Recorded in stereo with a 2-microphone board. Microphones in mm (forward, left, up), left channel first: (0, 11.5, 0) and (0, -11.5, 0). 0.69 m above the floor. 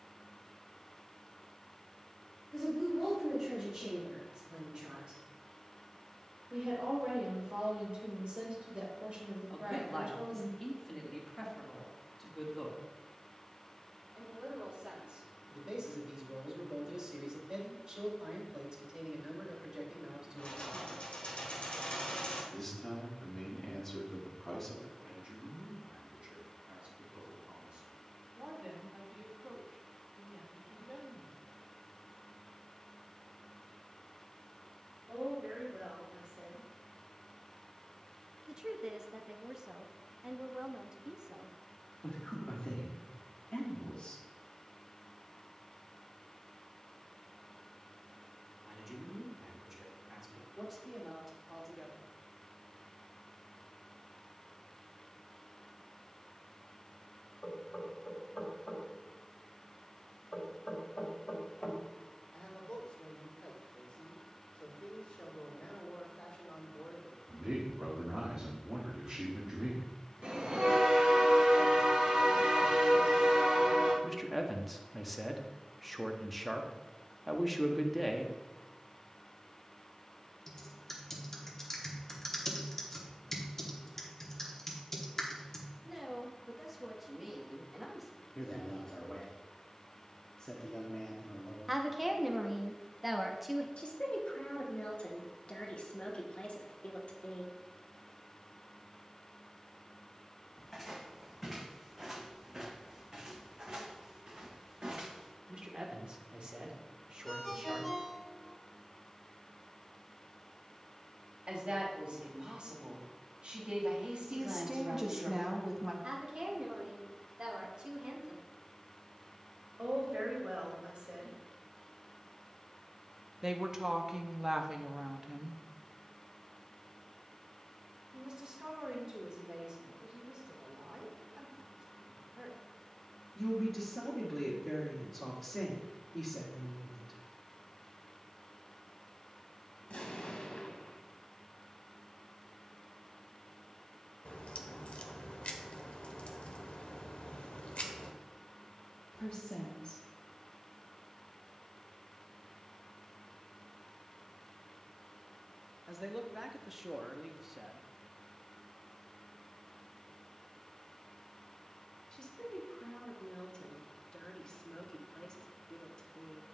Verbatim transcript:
"There's a blue wolf in the treasure chamber," exclaimed Trot. We had already, on the following tune, assented to that portion of the cry. A good light is infinitely preferable to good look. In a literal sense. The bases of these rolls were bolted a series of heavy, chilled iron plates containing a number of projecting knobs to open and close. This time, the main answer to the price of that major moon aperture asked the puzzled Holmes. Why then have we approached the end to the other moon? Oh, very well, I said. The truth is that they were so, and were well known to be so. But who are they? Animals? Managing the moon aperture asked me. What's the amount altogether? I have a boat swinging tight, Gracie, so things shall go man-o'-war fashion on board. Nate rubbed her eyes and wondered if she'd been dreaming. Mister Evans, I said, short and sharp, I wish you a good day. No, but that's what you mean, and I'm... You're then well on our way, said the young man in a low... Have a care, Nimmerine. Thou art too... She's pretty proud of Milton. Dirty, smoky place I feel it to be. Mister Evans, I said, short and sharp. As that was impossible, she gave a hasty glance around. Staying just now with my... Have a care, Nimmerine. Thou art too handsome. Oh, very well, I said. They were talking, laughing around him. He was discovering to his amazement that he was still alive and not being hurt. You'll be decidedly at variance all the same, he said in a moment. Percent. As they looked back at the shore, Leaf said, She's pretty proud of Milton. Dirty, smoky place I feel it to be.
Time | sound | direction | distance
2.5 | a woman speaking | 20° left (ahead or behind) | 2.5 m
6.5 | a woman speaking | 55° right (ahead or behind) | 3 m
9.5 | a man speaking | 10° left (ahead or behind) | 1.6 m
14.2 | a woman speaking | 70° right (ahead or behind) | 3 m
15.5 | a man speaking | 40° right (ahead or behind) | 2.5 m
20.4 | keys jangling | 80° left | 1.5 m
22.5 | a man speaking | 15° left (ahead or behind) | 1.5 m
25.0 | a man speaking | 60° right (ahead or behind) | 3 m
28.3 | a woman speaking | 35° right (ahead or behind) | 1.9 m
35.1 | a woman speaking | 55° right (ahead or behind) | 2.0 m
38.5 | a woman speaking | 30° right (ahead or behind) | 0.6 m
42.0 | a man speaking | 55° left (ahead or behind) | 1.5 m
48.6 | a man speaking | 20° right (ahead or behind) | 1.8 m
50.5 | a man speaking | centre (ahead or behind) | 2 m
57.4 | knocking | 50° left (ahead or behind) | 2 m
62.3 | a man speaking | 60° left (ahead or behind) | 1.7 m
67.3 | a man speaking | 50° right (ahead or behind) | 1.8 m
70.2 | a bell | 60° right (ahead or behind) | 2.5 m
74.0 | a man speaking | centre (ahead or behind) | 0.7 m
80.5 | typing on a keyboard | 15° left (ahead or behind) | 1.1 m
85.8 | a woman speaking | 5° right (ahead or behind) | 1.2 m
88.3 | a man speaking | 35° left (ahead or behind) | 0.9 m
91.7 | a woman speaking | 5° right (ahead or behind) | 0.8 m
93.8 | a woman speaking | 65° left (ahead or behind) | 1.3 m
100.6 | footsteps | 5° left (ahead or behind) | 3 m
105.5 | a man speaking | 50° right (ahead or behind) | 1.5 m
107.2 | a ringtone | 5° left (ahead or behind) | 1.8 m
111.5 | a woman speaking | 55° right (ahead or behind) | 3 m
114.3 | a woman speaking | 20° right (ahead or behind) | 1.0 m
116.0 | a woman speaking | 55° right (ahead or behind) | 1.7 m
119.8 | a woman speaking | 75° right (ahead or behind) | 2.5 m
123.4 | a woman speaking | 20° right (ahead or behind) | 0.6 m
128.1 | a woman speaking | 35° right (ahead or behind) | 1.7 m
133.3 | a woman speaking | 5° left (ahead or behind) | 1.7 m
139.8 | an explosion | 70° left (ahead or behind) | 1.1 m
144.2 | a crack | 75° left (ahead or behind) | 0.7 m
149.1 | a woman speaking | 45° left (ahead or behind) | 1.1 m
155.9 | a man speaking | 15° right (ahead or behind) | 0.6 m
162.1 | a woman speaking | 35° left (ahead or behind) | 1.0 m